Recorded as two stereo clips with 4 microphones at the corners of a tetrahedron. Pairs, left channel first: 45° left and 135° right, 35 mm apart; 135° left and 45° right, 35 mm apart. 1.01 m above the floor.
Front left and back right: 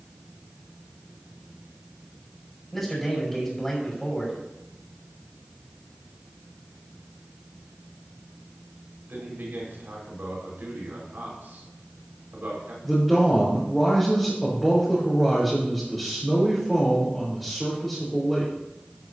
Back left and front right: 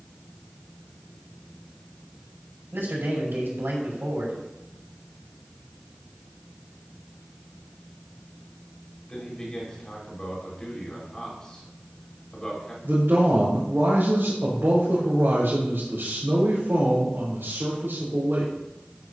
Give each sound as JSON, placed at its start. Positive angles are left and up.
{"t": 2.7, "sound": "a man speaking", "azimuth_deg": -40, "distance_m": 5.5}
{"t": 9.1, "sound": "a man speaking", "azimuth_deg": -155, "distance_m": 5.0}
{"t": 12.8, "sound": "a man speaking", "azimuth_deg": -50, "distance_m": 5.0}